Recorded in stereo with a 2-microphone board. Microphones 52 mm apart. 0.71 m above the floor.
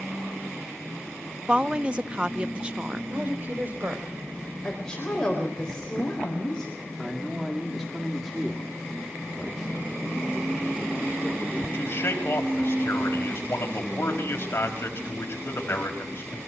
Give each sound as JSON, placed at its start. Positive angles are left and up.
{"t": 1.5, "sound": "a woman speaking", "side_deg": -15, "distance_m": 0.5}
{"t": 3.1, "sound": "a woman speaking", "side_deg": -35, "distance_m": 3.5}
{"t": 4.6, "sound": "a woman speaking", "side_deg": 10, "distance_m": 3.5}
{"t": 7.0, "sound": "a man speaking", "side_deg": 0, "distance_m": 2.0}
{"t": 11.7, "sound": "a man speaking", "side_deg": 40, "distance_m": 4.5}